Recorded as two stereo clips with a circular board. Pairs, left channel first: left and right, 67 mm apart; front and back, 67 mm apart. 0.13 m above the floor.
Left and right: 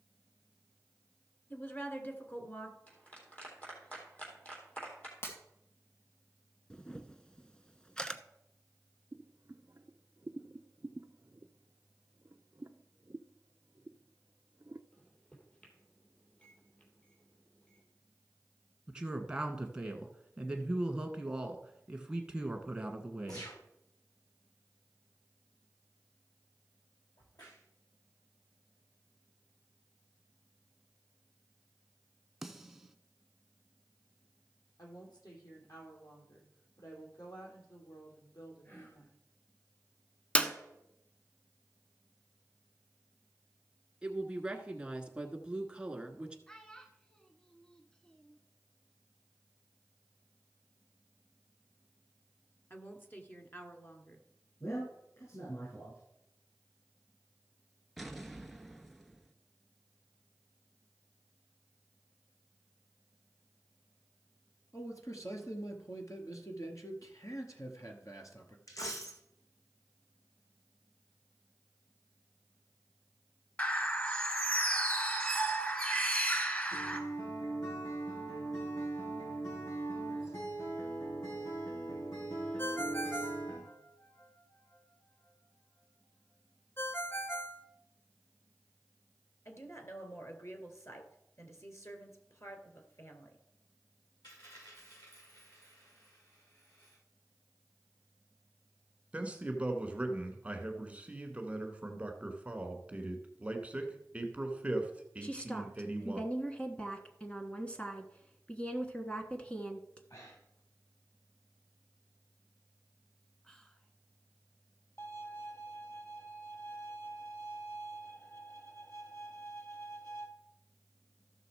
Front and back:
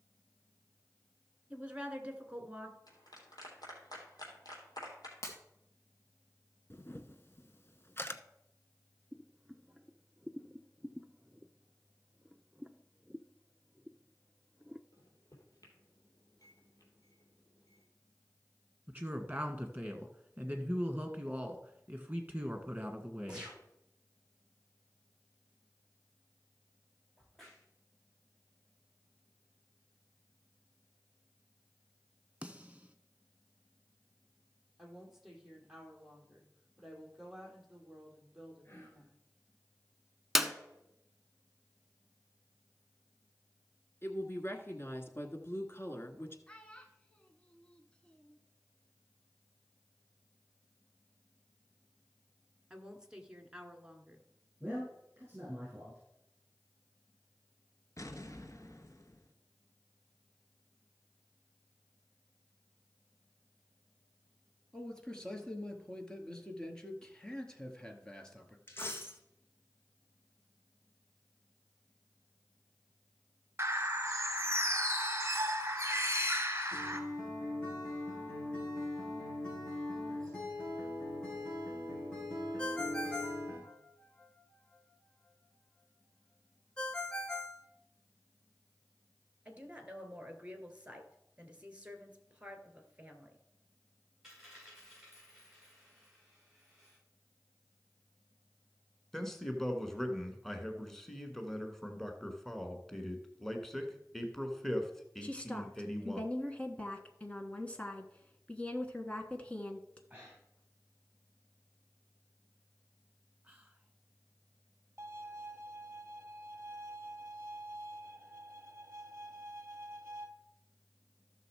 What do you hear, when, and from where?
1.5 s a woman speaking: 120° left, 1.7 m
2.9 s a clap: 25° left, 3.5 m
5.2 s breaking glass: 40° left, 1.8 m
6.7 s a camera shutter: 20° left, 0.8 m
9.1 s boiling: 105° right, 0.5 m
14.9 s a microwave: 20° left, 3 m
18.9 s a woman speaking: 155° right, 1.4 m
23.3 s a gunshot: 105° left, 3 m
27.2 s a crack: 85° left, 4 m
32.4 s a snare drum: 170° right, 0.7 m
34.8 s a woman speaking: 95° left, 3.5 m
38.6 s whispering: 45° left, 1.9 m
40.4 s a clap: 105° left, 0.8 m
44.0 s a woman speaking: 25° right, 1.4 m
46.5 s a child speaking: 35° left, 0.9 m
52.7 s a woman speaking: 110° left, 1.3 m
54.6 s a man speaking: 120° left, 6 m
58.0 s an explosion: straight ahead, 1.1 m
64.7 s a man speaking: 80° left, 2.0 m
68.7 s a dropped coin: 60° left, 1.5 m
73.6 s a bird: 145° left, 1.4 m
76.7 s a guitar: 80° left, 6 m
82.6 s a ringtone: 70° left, 0.8 m
89.5 s a woman speaking: 115° left, 2 m
94.2 s a dropped coin: 100° left, 6 m
99.1 s a man speaking: 75° right, 1.4 m
105.2 s a woman speaking: 45° left, 1.2 m
110.1 s breathing: 110° left, 6.5 m
113.4 s whispering: 140° left, 1.8 m
115.0 s a violin: 130° left, 1.5 m